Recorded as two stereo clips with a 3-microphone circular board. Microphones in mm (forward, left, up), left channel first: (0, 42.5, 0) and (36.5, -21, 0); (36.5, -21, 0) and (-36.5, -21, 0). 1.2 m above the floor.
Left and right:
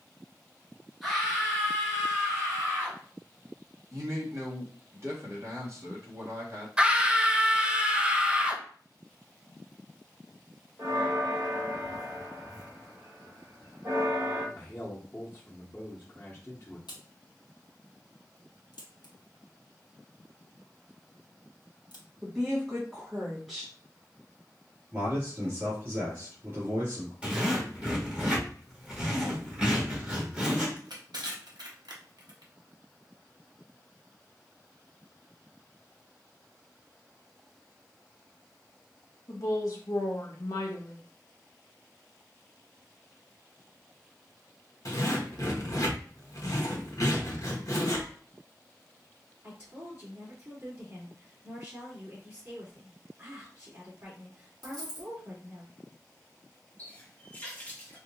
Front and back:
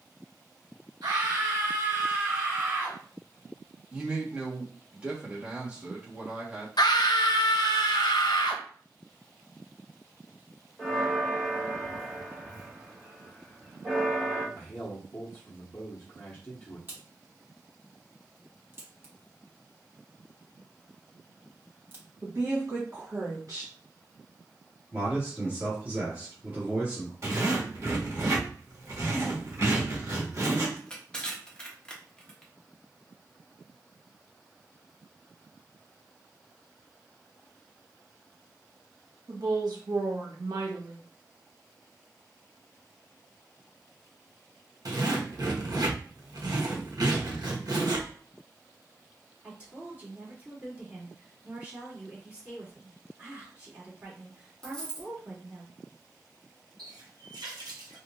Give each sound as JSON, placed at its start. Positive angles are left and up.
{"t": 1.0, "sound": "a scream", "azimuth_deg": -150, "distance_m": 1.1}
{"t": 3.9, "sound": "a man speaking", "azimuth_deg": -105, "distance_m": 1.5}
{"t": 6.8, "sound": "a scream", "azimuth_deg": 15, "distance_m": 0.8}
{"t": 10.8, "sound": "a bell", "azimuth_deg": -95, "distance_m": 2.5}
{"t": 14.6, "sound": "a man speaking", "azimuth_deg": 55, "distance_m": 1.1}
{"t": 16.9, "sound": "a crack", "azimuth_deg": 120, "distance_m": 1.1}
{"t": 22.2, "sound": "a woman speaking", "azimuth_deg": -135, "distance_m": 1.9}
{"t": 24.9, "sound": "a man speaking", "azimuth_deg": -115, "distance_m": 2.0}
{"t": 27.2, "sound": "a zipper", "azimuth_deg": -130, "distance_m": 1.8}
{"t": 30.8, "sound": "crushing", "azimuth_deg": -80, "distance_m": 1.0}
{"t": 39.3, "sound": "a woman speaking", "azimuth_deg": 155, "distance_m": 1.4}
{"t": 44.9, "sound": "a zipper", "azimuth_deg": 155, "distance_m": 1.2}
{"t": 49.4, "sound": "a woman speaking", "azimuth_deg": -115, "distance_m": 2.5}
{"t": 54.6, "sound": "a dropped coin", "azimuth_deg": -80, "distance_m": 2.5}
{"t": 56.8, "sound": "a running tap", "azimuth_deg": -170, "distance_m": 1.4}